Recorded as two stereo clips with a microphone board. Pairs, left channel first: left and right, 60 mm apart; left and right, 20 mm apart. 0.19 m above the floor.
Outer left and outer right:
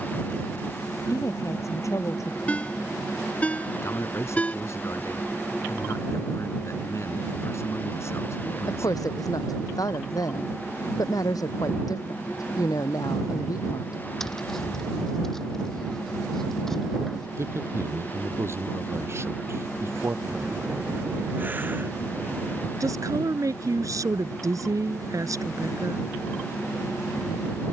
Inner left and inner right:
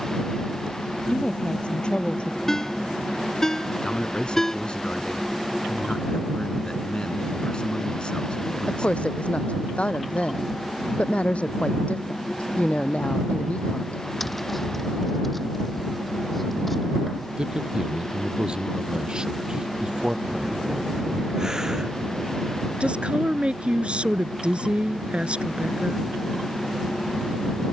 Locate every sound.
1.1 s a woman speaking: 50° left (ahead or behind); by 2.4 s 60° left (ahead or behind)
2.5 s a ringtone: 25° left (ahead or behind)
3.8 s a man speaking: 50° left (ahead or behind)
8.7 s a woman speaking: 70° left (ahead or behind)
14.2 s tapping: 5° left (ahead or behind)
17.4 s a man speaking: 45° right (ahead or behind)
20.3 s breathing: 30° right (ahead or behind)
22.8 s a woman speaking: 60° right (ahead or behind)